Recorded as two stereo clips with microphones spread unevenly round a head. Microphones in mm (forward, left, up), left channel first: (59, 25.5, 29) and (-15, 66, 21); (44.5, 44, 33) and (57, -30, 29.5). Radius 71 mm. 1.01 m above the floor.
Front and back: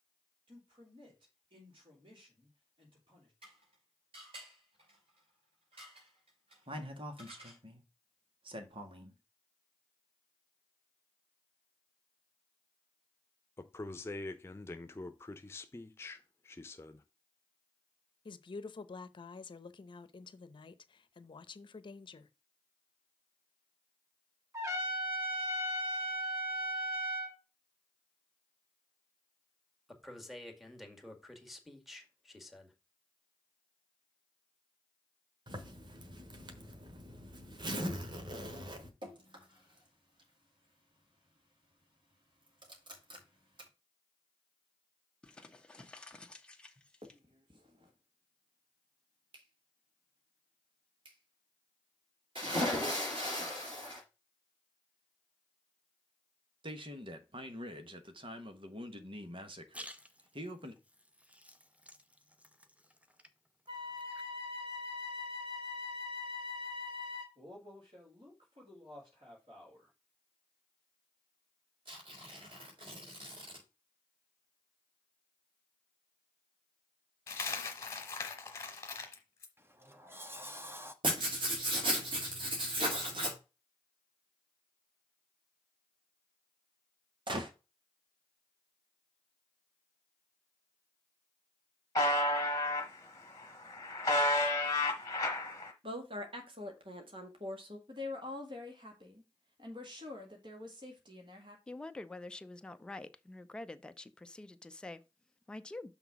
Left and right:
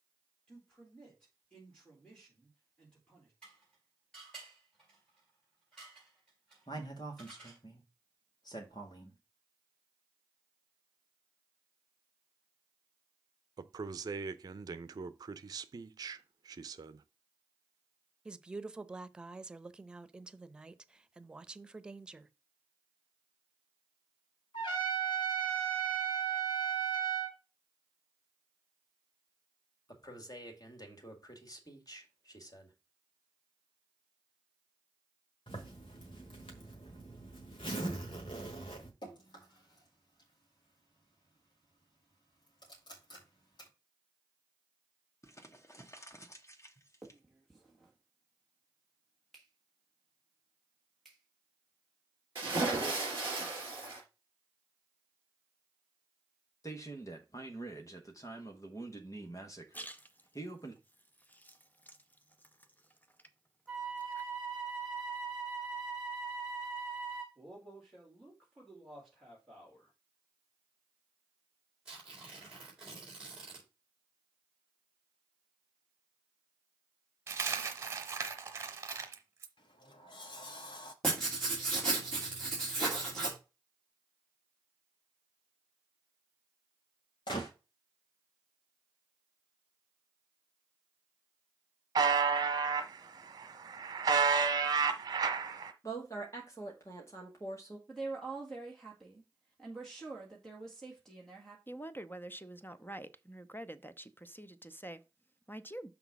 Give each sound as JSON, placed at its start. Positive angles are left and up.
{"t": 0.5, "sound": "a man speaking", "azimuth_deg": -175, "distance_m": 4.0}
{"t": 3.4, "sound": "dishes clattering", "azimuth_deg": -175, "distance_m": 4.5}
{"t": 6.7, "sound": "a man speaking", "azimuth_deg": 145, "distance_m": 1.6}
{"t": 13.6, "sound": "a man speaking", "azimuth_deg": -95, "distance_m": 0.7}
{"t": 18.2, "sound": "a woman speaking", "azimuth_deg": 0, "distance_m": 0.8}
{"t": 24.5, "sound": "a trumpet", "azimuth_deg": 100, "distance_m": 2.5}
{"t": 29.9, "sound": "a man speaking", "azimuth_deg": 65, "distance_m": 2.0}
{"t": 35.5, "sound": "a zipper", "azimuth_deg": 125, "distance_m": 1.2}
{"t": 39.0, "sound": "dripping", "azimuth_deg": 135, "distance_m": 2.5}
{"t": 45.2, "sound": "crumpling", "azimuth_deg": 50, "distance_m": 1.2}
{"t": 47.0, "sound": "a finger snap", "azimuth_deg": -170, "distance_m": 1.3}
{"t": 52.4, "sound": "a splash", "azimuth_deg": -155, "distance_m": 3.5}
{"t": 56.6, "sound": "a man speaking", "azimuth_deg": 155, "distance_m": 1.2}
{"t": 59.7, "sound": "a splash", "azimuth_deg": 130, "distance_m": 0.8}
{"t": 63.7, "sound": "a flute", "azimuth_deg": -170, "distance_m": 1.2}
{"t": 67.3, "sound": "a man speaking", "azimuth_deg": -170, "distance_m": 4.0}
{"t": 71.8, "sound": "tearing paper", "azimuth_deg": -165, "distance_m": 4.0}
{"t": 77.3, "sound": "a dropped coin", "azimuth_deg": -50, "distance_m": 0.9}
{"t": 79.6, "sound": "a sliding door", "azimuth_deg": 90, "distance_m": 1.0}
{"t": 81.0, "sound": "writing", "azimuth_deg": -175, "distance_m": 2.5}
{"t": 87.3, "sound": "a gunshot", "azimuth_deg": 135, "distance_m": 1.6}
{"t": 92.0, "sound": "a buzzer", "azimuth_deg": -70, "distance_m": 1.0}
{"t": 95.8, "sound": "a woman speaking", "azimuth_deg": 160, "distance_m": 1.8}
{"t": 97.9, "sound": "a woman speaking", "azimuth_deg": -175, "distance_m": 1.8}
{"t": 101.7, "sound": "a woman speaking", "azimuth_deg": 55, "distance_m": 0.7}